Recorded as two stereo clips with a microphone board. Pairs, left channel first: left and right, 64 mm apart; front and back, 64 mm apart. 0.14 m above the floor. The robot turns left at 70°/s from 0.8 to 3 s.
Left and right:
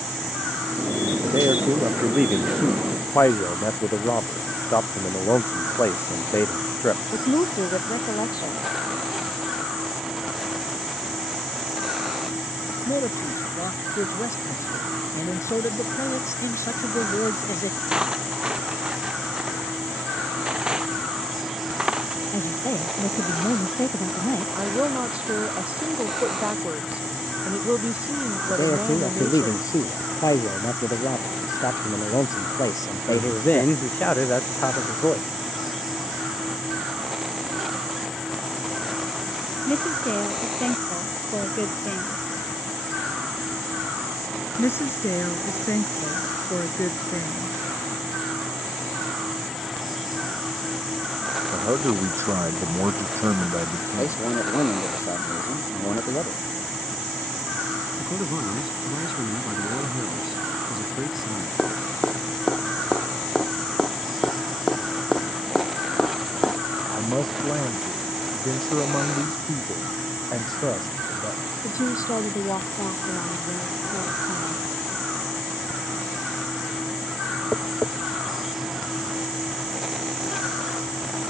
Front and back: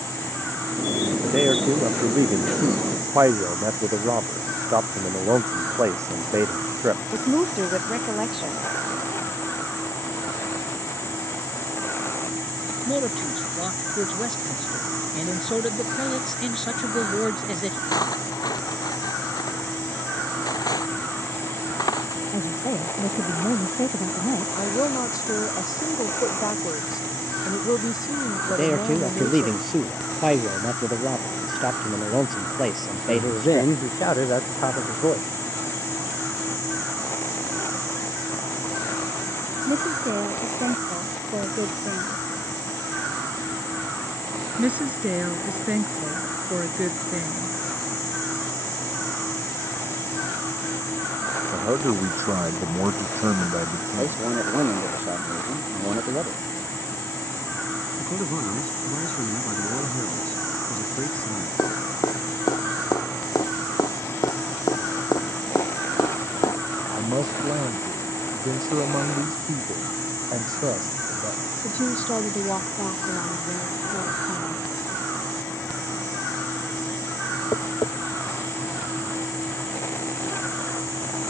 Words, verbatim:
A day or two after leaving, Pyro met with a robber, stopped him in a lonesome place, and bade him strip. It moves me with recollection. Multitudes flocked towards Westminster, and in so did the prelates and such of the lords as it... As you say, there could be no mistake about the night. I will not stir a single foot backwards, and it will be seen what a day or two after leaving, too, Pyro met with a robber, stopped him in a lonesome place, and bade him strip. Then he shouted at the top of his voice. Missus Gale is thankful for a good thing. Missus Gale is thankful for a good thing. The harder we tried, the more determined I became. Place one at one end of the South Basin and one at the other. The coat of arms, flies for me by the Royal Heralds, was a great sign. I must land here, venture among these people, and press the button. The two started to walk back along the road towards town.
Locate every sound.
1.2 s a man speaking: 100° right; by 7.0 s 140° left
7.1 s a woman speaking: 95° left
12.8 s a man speaking: 80° left
17.9 s cutlery clinking: 15° right
22.3 s a woman speaking: 40° left
24.6 s a woman speaking: 20° right
28.5 s a man speaking: 90° left
33.1 s a man speaking: 25° left
39.7 s a woman speaking: 160° left
44.6 s a woman speaking: 120° left
51.5 s a man speaking: 135° right
54.0 s a man speaking: 125° left
58.0 s a man speaking: 10° right
61.6 s dripping: 10° left
66.9 s a man speaking: 175° left
71.6 s a woman speaking: 65° left
77.5 s tapping: 10° right